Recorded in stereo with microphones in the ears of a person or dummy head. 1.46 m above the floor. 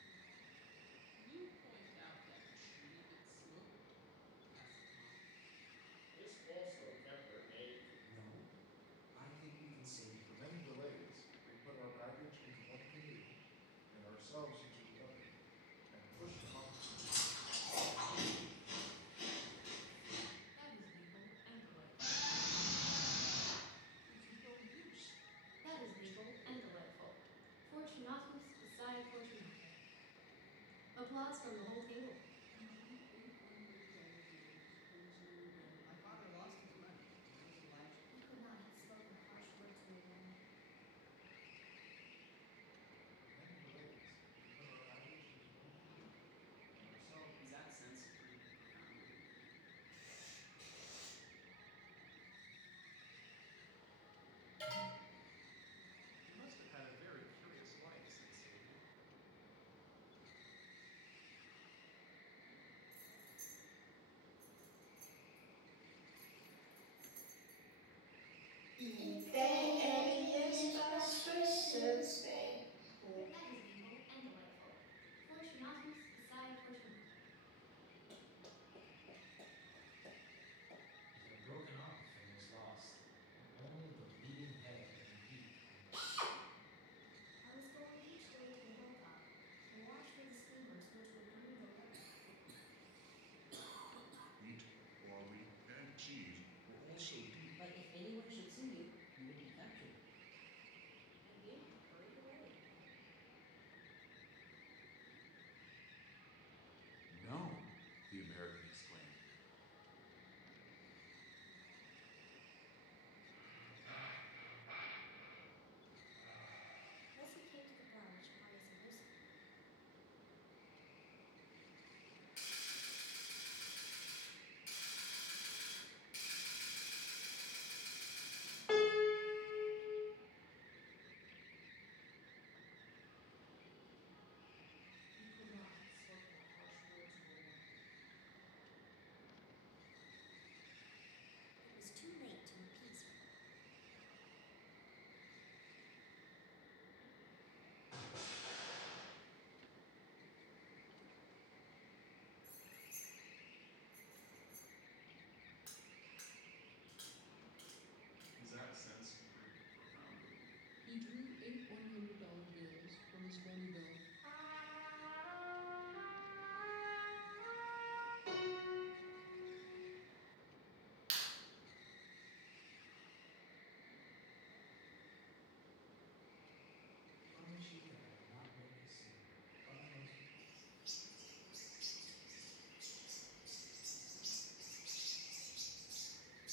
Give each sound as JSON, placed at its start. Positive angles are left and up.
{"t": 1.2, "sound": "a woman speaking", "side_deg": -40, "distance_m": 1.3}
{"t": 6.2, "sound": "a man speaking", "side_deg": 30, "distance_m": 1.8}
{"t": 8.1, "sound": "a man speaking", "side_deg": -70, "distance_m": 0.9}
{"t": 10.3, "sound": "a man speaking", "side_deg": 40, "distance_m": 2.5}
{"t": 16.1, "sound": "chewing", "side_deg": 50, "distance_m": 2.5}
{"t": 20.6, "sound": "a woman speaking", "side_deg": 75, "distance_m": 1.2}
{"t": 22.0, "sound": "a scream", "side_deg": 45, "distance_m": 2.5}
{"t": 24.1, "sound": "a man speaking", "side_deg": -5, "distance_m": 0.8}
{"t": 25.6, "sound": "a woman speaking", "side_deg": -50, "distance_m": 0.9}
{"t": 32.5, "sound": "a woman speaking", "side_deg": -20, "distance_m": 0.8}
{"t": 35.8, "sound": "a man speaking", "side_deg": 55, "distance_m": 0.8}
{"t": 38.1, "sound": "a woman speaking", "side_deg": 45, "distance_m": 0.9}
{"t": 43.2, "sound": "a man speaking", "side_deg": -30, "distance_m": 2.5}
{"t": 47.4, "sound": "a man speaking", "side_deg": -45, "distance_m": 0.8}
{"t": 49.9, "sound": "writing", "side_deg": 35, "distance_m": 1.8}
{"t": 54.6, "sound": "an alarm", "side_deg": 5, "distance_m": 1.5}
{"t": 56.3, "sound": "a man speaking", "side_deg": -60, "distance_m": 0.7}
{"t": 62.9, "sound": "keys jangling", "side_deg": -50, "distance_m": 2.0}
{"t": 68.8, "sound": "singing", "side_deg": -65, "distance_m": 1.0}
{"t": 73.3, "sound": "a woman speaking", "side_deg": 80, "distance_m": 2.0}
{"t": 78.1, "sound": "running footsteps", "side_deg": 5, "distance_m": 1.5}
{"t": 81.1, "sound": "a man speaking", "side_deg": -30, "distance_m": 2.0}
{"t": 85.9, "sound": "a drill", "side_deg": -15, "distance_m": 1.1}
{"t": 87.4, "sound": "a woman speaking", "side_deg": -80, "distance_m": 1.9}
{"t": 91.9, "sound": "a cough", "side_deg": -45, "distance_m": 0.5}
{"t": 94.4, "sound": "a man speaking", "side_deg": -55, "distance_m": 0.7}
{"t": 97.6, "sound": "a woman speaking", "side_deg": 15, "distance_m": 0.8}
{"t": 101.2, "sound": "a woman speaking", "side_deg": -35, "distance_m": 1.0}
{"t": 107.1, "sound": "a man speaking", "side_deg": 15, "distance_m": 0.6}
{"t": 113.3, "sound": "breathing", "side_deg": -80, "distance_m": 1.1}
{"t": 117.2, "sound": "a woman speaking", "side_deg": 70, "distance_m": 0.9}
{"t": 122.4, "sound": "a camera shutter", "side_deg": 35, "distance_m": 1.6}
{"t": 128.7, "sound": "a piano", "side_deg": 5, "distance_m": 0.5}
{"t": 135.2, "sound": "a woman speaking", "side_deg": 40, "distance_m": 0.8}
{"t": 141.6, "sound": "a woman speaking", "side_deg": 65, "distance_m": 0.6}
{"t": 147.9, "sound": "an explosion", "side_deg": 10, "distance_m": 0.6}
{"t": 152.4, "sound": "keys jangling", "side_deg": -5, "distance_m": 1.0}
{"t": 155.7, "sound": "cutlery clinking", "side_deg": 5, "distance_m": 1.2}
{"t": 158.4, "sound": "a man speaking", "side_deg": -65, "distance_m": 1.4}
{"t": 160.9, "sound": "a woman speaking", "side_deg": -30, "distance_m": 0.7}
{"t": 164.2, "sound": "a trumpet", "side_deg": -30, "distance_m": 0.9}
{"t": 168.3, "sound": "a piano", "side_deg": -60, "distance_m": 1.5}
{"t": 171.1, "sound": "a clap", "side_deg": -35, "distance_m": 0.6}
{"t": 177.1, "sound": "a man speaking", "side_deg": -30, "distance_m": 1.5}
{"t": 180.4, "sound": "a bird", "side_deg": -35, "distance_m": 1.4}